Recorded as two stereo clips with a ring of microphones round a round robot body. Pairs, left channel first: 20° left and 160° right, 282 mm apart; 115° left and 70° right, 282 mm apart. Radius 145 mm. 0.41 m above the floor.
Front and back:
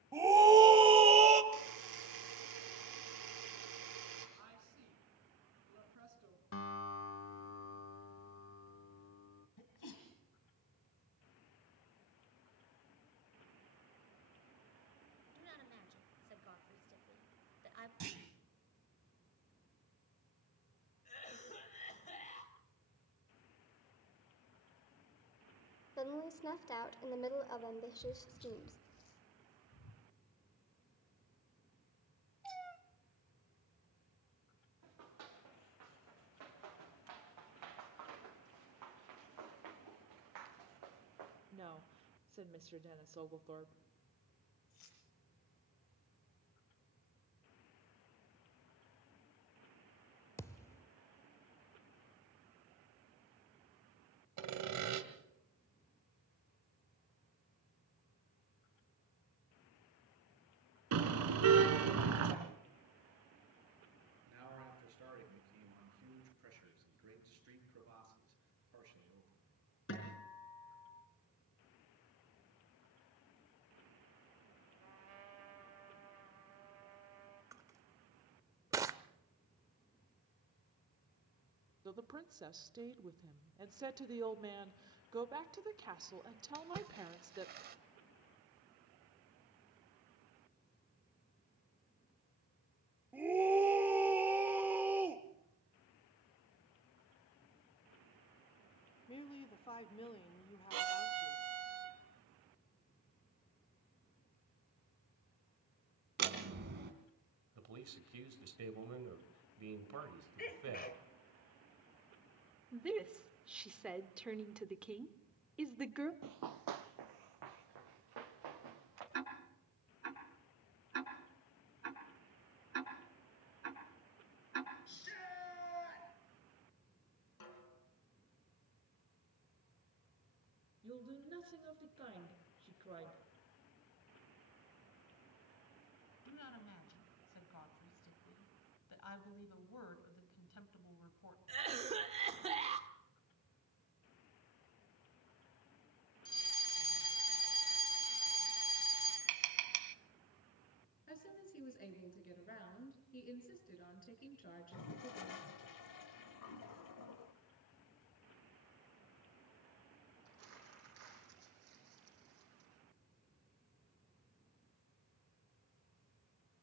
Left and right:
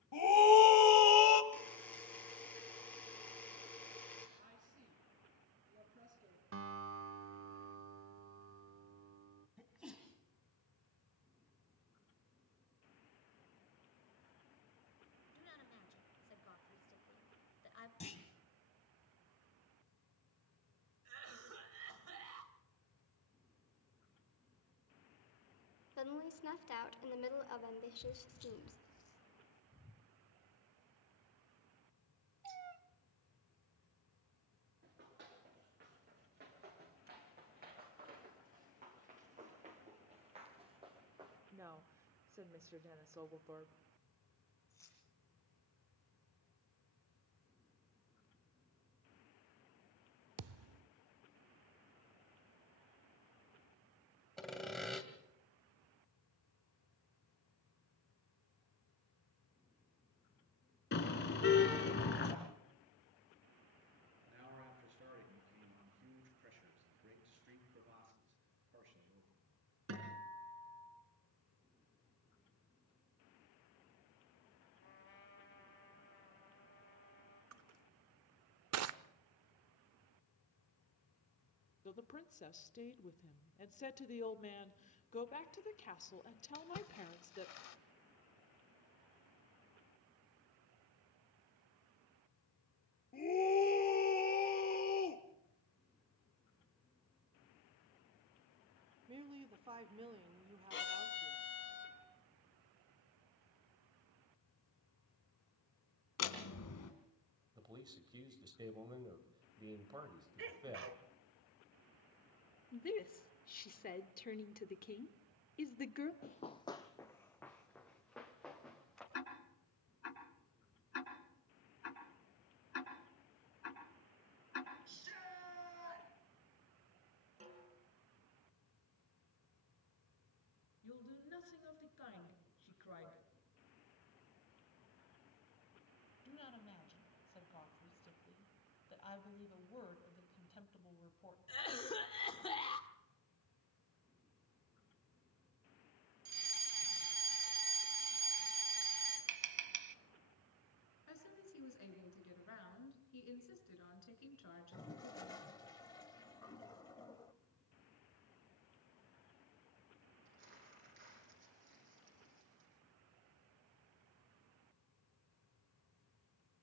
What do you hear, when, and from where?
0.1 s a scream: 120° left, 2.5 m; by 1.4 s 140° left, 2 m
1.5 s a buzzer: 165° right, 6 m
4.4 s a woman speaking: 130° right, 6.5 m
6.5 s a guitar: 25° right, 0.5 m
9.6 s a sneeze: 20° left, 2.5 m
15.3 s a woman speaking: 155° left, 2.0 m
18.0 s a clunk: straight behind, 3 m
21.1 s a cough: 40° right, 2.5 m
26.0 s a woman speaking: 95° left, 1.2 m
28.0 s footsteps: 140° left, 0.7 m; by 30.1 s 30° left, 2.5 m
32.4 s a cat meowing: 65° right, 1.3 m
34.8 s running footsteps: 120° right, 9 m; by 41.4 s 145° right, 5 m
41.5 s a woman speaking: 130° right, 0.8 m
44.7 s keys jangling: 30° left, 8 m
50.4 s a thud: 60° right, 0.5 m
54.4 s sawing: 160° right, 2.5 m
60.9 s a car horn: 170° left, 3.5 m
64.3 s a man speaking: 120° right, 8.5 m
69.9 s a guitar: 25° right, 5 m
74.8 s a trumpet: 165° left, 6 m
77.5 s crushing: 80° right, 0.7 m
81.8 s a woman speaking: 140° left, 1.0 m
86.5 s a splash: 145° left, 0.9 m
93.1 s a scream: 125° left, 1.2 m
99.1 s a woman speaking: 20° right, 0.9 m
100.7 s a violin: 165° left, 3 m
106.2 s a door slam: 145° left, 3 m
107.5 s a man speaking: 140° right, 2.5 m
110.4 s a sneeze: 30° right, 2 m
112.7 s a woman speaking: 120° left, 1.2 m
116.2 s running footsteps: 170° left, 0.7 m; by 119.0 s 160° right, 5 m
119.1 s ticking: 150° left, 5.5 m
124.9 s a shout: 30° right, 6.5 m
127.4 s a snare drum: straight ahead, 4.5 m
130.8 s a woman speaking: 130° left, 6 m
136.2 s a woman speaking: 45° left, 2.5 m
141.5 s a cough: 160° left, 1.4 m
146.2 s a fire alarm: 50° right, 4.5 m
149.3 s tapping: 120° right, 0.8 m
151.1 s a woman speaking: 85° left, 6 m
154.7 s a toilet flushing: 35° left, 0.8 m
160.2 s crumpling: 120° right, 9 m